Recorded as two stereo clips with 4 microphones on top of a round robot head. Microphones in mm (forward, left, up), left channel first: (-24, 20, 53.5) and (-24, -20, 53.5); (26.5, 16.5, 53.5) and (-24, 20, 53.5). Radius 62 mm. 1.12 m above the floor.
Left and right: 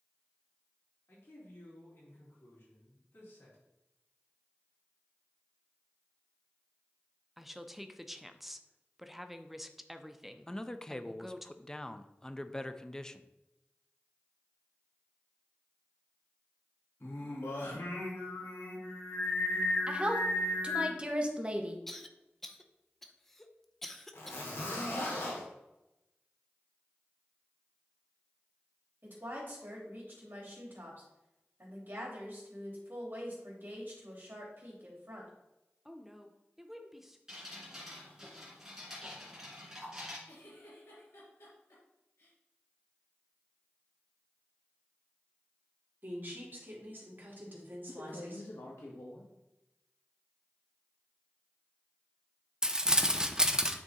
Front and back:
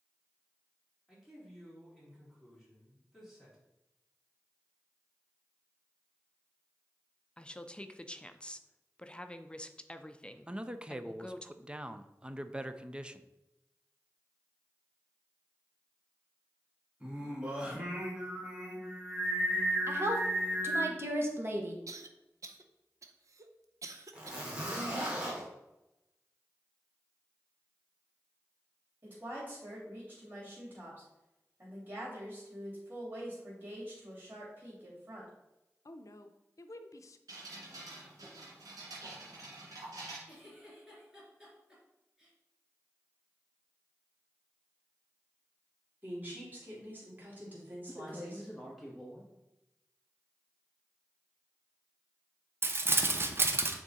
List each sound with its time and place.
1.1 s a man speaking: 90° left, 4 m
7.4 s a woman speaking: 15° right, 0.6 m
10.5 s a man speaking: 140° left, 0.5 m
17.0 s singing: 100° left, 2.0 m
19.9 s a woman speaking: 150° right, 1.2 m
21.9 s a cough: 170° left, 0.7 m
24.1 s a zipper: 105° left, 2 m
29.0 s a woman speaking: 130° right, 3 m
35.9 s a woman speaking: 5° right, 0.6 m
37.3 s dripping: 165° right, 2 m
40.3 s a giggle: 90° left, 3 m
46.0 s a woman speaking: 130° right, 2.5 m
47.9 s a man speaking: 85° left, 1.1 m
52.6 s crumpling: 160° right, 0.8 m